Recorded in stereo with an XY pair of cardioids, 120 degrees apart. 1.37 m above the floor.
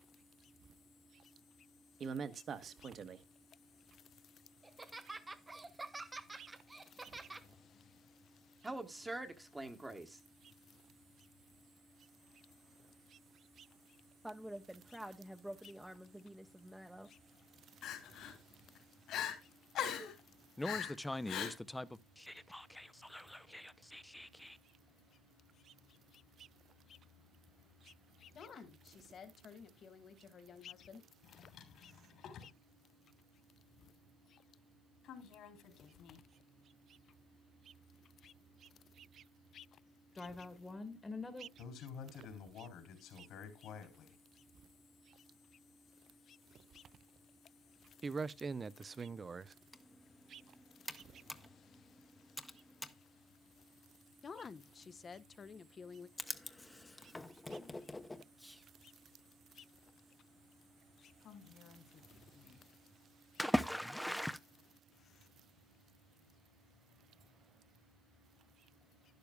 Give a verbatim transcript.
He laments thus, pointedly. How absurd, exclaimed Grace. Fun would have been proud to have broken the arm of the Venus of Milo. Nor is the Chinese the type of... Dawn, she said, turning appealingly to her young husband. Come here and forgive me. Drive out one and another. Those who hunted in the water did so very quietly. He rushed in at the swing doors. Dawn, she said, turning appealingly. Come here and forgive me.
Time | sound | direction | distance
2.0 | a man speaking | 45° right | 1.1 m
4.6 | laughter | 15° right | 1.4 m
8.6 | a woman speaking | 10° right | 1.2 m
14.2 | a woman speaking | 5° right | 0.8 m
17.8 | crying | 65° left | 3.5 m
20.6 | a man speaking | 10° left | 0.6 m
22.1 | whispering | 5° left | 0.5 m
28.4 | a woman speaking | 45° left | 1.9 m
31.2 | a drawer | 65° left | 3 m
35.0 | a woman speaking | 70° left | 3.5 m
40.1 | a woman speaking | 20° left | 1.4 m
41.6 | a man speaking | 70° left | 3.5 m
48.0 | a man speaking | 25° right | 0.5 m
49.7 | typing on a keyboard | 5° left | 0.9 m
54.2 | a woman speaking | 30° left | 0.7 m
56.2 | writing | 15° left | 0.9 m
58.4 | whispering | straight ahead | 0.8 m
61.2 | a woman speaking | 55° left | 2.5 m
63.4 | a splash | straight ahead | 0.5 m